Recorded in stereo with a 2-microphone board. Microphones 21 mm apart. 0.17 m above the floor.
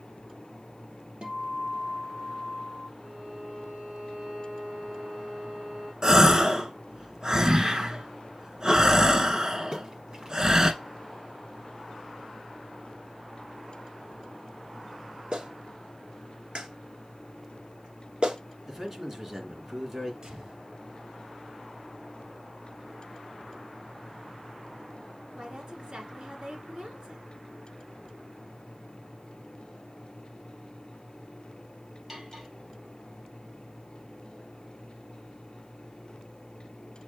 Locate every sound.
1.2 s a guitar: 60° right (ahead or behind), 3 m
3.0 s a violin: 60° right (ahead or behind), 3.5 m
6.0 s a gasp: 30° right (ahead or behind), 1.2 m
9.7 s a splash: 40° right (ahead or behind), 1.8 m
15.3 s a clap: 50° right (ahead or behind), 1.6 m
18.7 s a man speaking: 20° right (ahead or behind), 2.5 m
20.2 s a gunshot: 40° right (ahead or behind), 2 m
25.4 s a woman speaking: 55° right (ahead or behind), 2 m
32.1 s cutlery clinking: 25° right (ahead or behind), 3 m